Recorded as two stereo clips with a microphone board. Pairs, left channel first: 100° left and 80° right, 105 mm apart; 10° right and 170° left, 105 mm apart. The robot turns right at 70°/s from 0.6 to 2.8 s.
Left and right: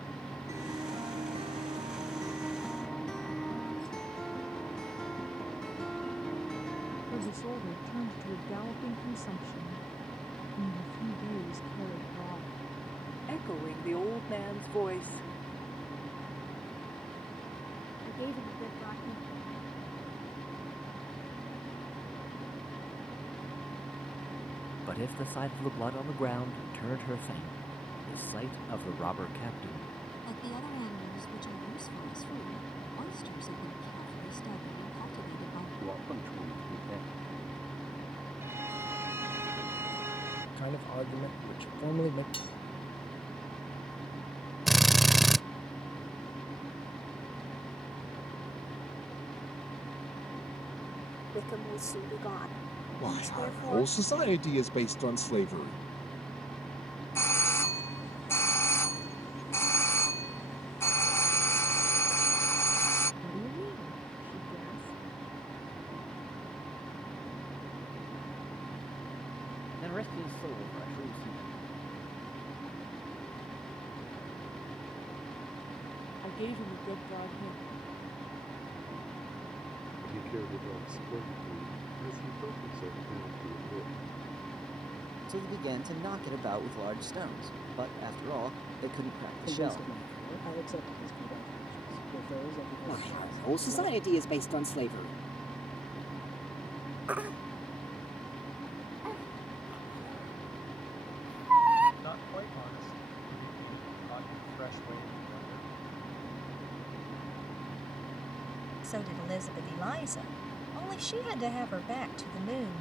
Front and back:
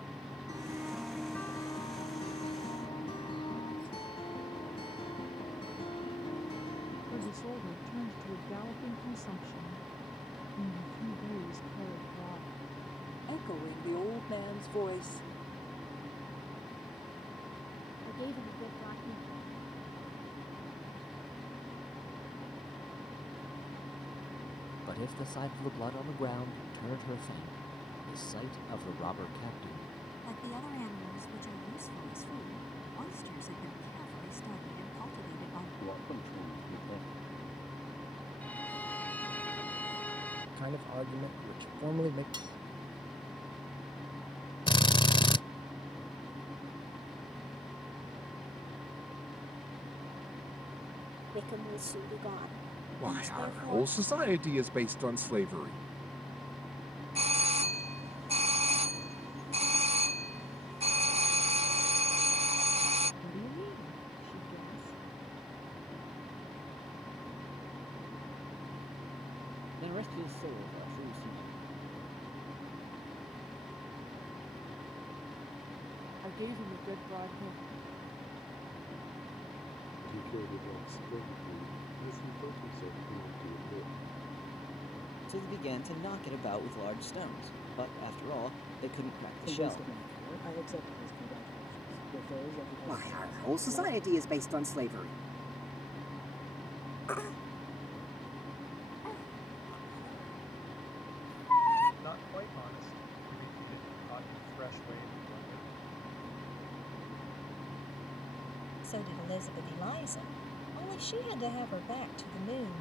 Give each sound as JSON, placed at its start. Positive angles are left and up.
{"t": 0.5, "sound": "a guitar", "azimuth_deg": -140}
{"t": 7.1, "sound": "a woman speaking", "azimuth_deg": 40}
{"t": 13.3, "sound": "a woman speaking", "azimuth_deg": 25}
{"t": 18.1, "sound": "a woman speaking", "azimuth_deg": 35}
{"t": 24.9, "sound": "a man speaking", "azimuth_deg": 25}
{"t": 30.2, "sound": "a woman speaking", "azimuth_deg": 55}
{"t": 35.8, "sound": "a man speaking", "azimuth_deg": -10}
{"t": 38.4, "sound": "a violin", "azimuth_deg": -60}
{"t": 40.6, "sound": "a man speaking", "azimuth_deg": 130}
{"t": 42.3, "sound": "cutlery clinking", "azimuth_deg": 125}
{"t": 44.7, "sound": "a drill", "azimuth_deg": 10}
{"t": 51.3, "sound": "a woman speaking", "azimuth_deg": 160}
{"t": 53.0, "sound": "a man speaking", "azimuth_deg": 95}
{"t": 57.1, "sound": "a doorbell", "azimuth_deg": 165}
{"t": 63.2, "sound": "a woman speaking", "azimuth_deg": -10}
{"t": 69.8, "sound": "a man speaking", "azimuth_deg": 175}
{"t": 76.2, "sound": "a woman speaking", "azimuth_deg": 120}
{"t": 80.0, "sound": "a man speaking", "azimuth_deg": 0}
{"t": 85.3, "sound": "a man speaking", "azimuth_deg": -30}
{"t": 89.5, "sound": "a man speaking", "azimuth_deg": 50}
{"t": 92.9, "sound": "a man speaking", "azimuth_deg": 105}
{"t": 97.1, "sound": "a baby crying", "azimuth_deg": -25}
{"t": 102.0, "sound": "a man speaking", "azimuth_deg": 45}
{"t": 108.8, "sound": "a woman speaking", "azimuth_deg": 5}